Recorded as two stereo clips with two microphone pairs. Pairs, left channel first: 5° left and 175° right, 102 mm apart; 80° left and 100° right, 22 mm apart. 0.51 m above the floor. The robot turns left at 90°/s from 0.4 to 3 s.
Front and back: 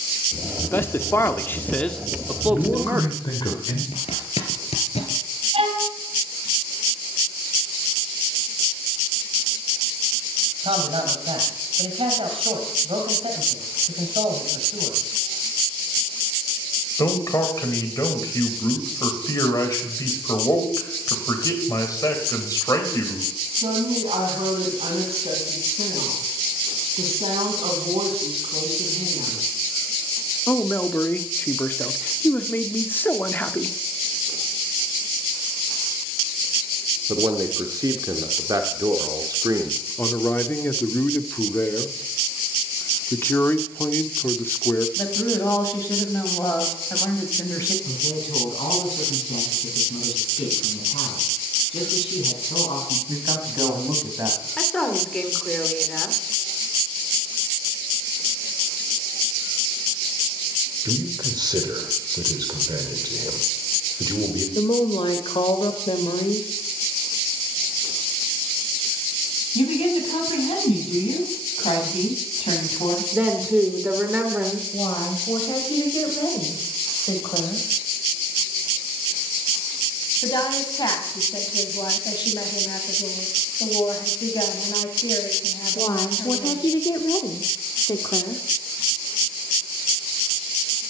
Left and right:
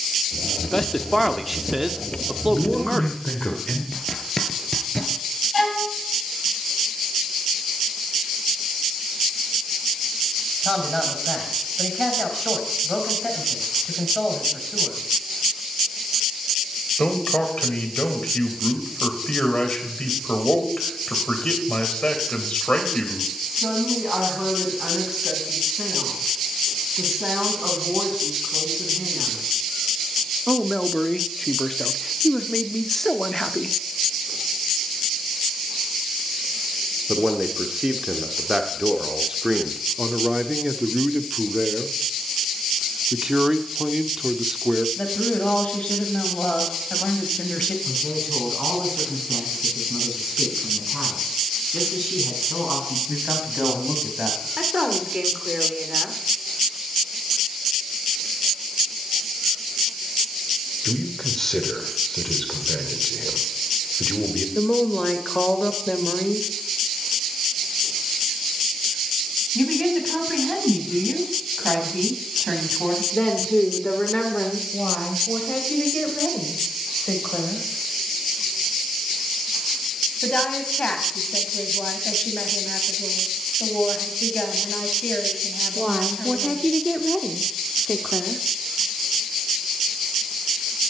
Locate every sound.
0.7 s a man speaking: 40° left, 0.8 m; by 3.2 s 165° right, 0.8 m
2.5 s a man speaking: 80° left, 1.5 m; by 3.8 s 35° left, 1.5 m
3.9 s a zipper: 5° left, 1.8 m
5.5 s a violin: 165° left, 3.5 m
10.6 s a man speaking: 165° left, 3.5 m
17.0 s a man speaking: 55° left, 3 m
23.5 s a woman speaking: 165° right, 4.5 m
30.5 s a man speaking: 30° left, 0.6 m
37.1 s a man speaking: 145° right, 0.9 m
40.0 s a man speaking: 50° right, 0.8 m
45.0 s a woman speaking: 60° left, 2.5 m
47.9 s a man speaking: 15° right, 5 m
53.1 s a man speaking: 120° right, 3 m
54.6 s a woman speaking: 75° right, 1.8 m
60.9 s a man speaking: 150° left, 2.0 m
64.5 s a woman speaking: 25° left, 1.6 m
69.5 s a woman speaking: 5° right, 4 m
73.1 s a woman speaking: 110° left, 1.5 m
74.7 s a woman speaking: 45° left, 2.5 m
80.2 s a woman speaking: 45° left, 2.5 m
85.8 s a woman speaking: 5° right, 0.9 m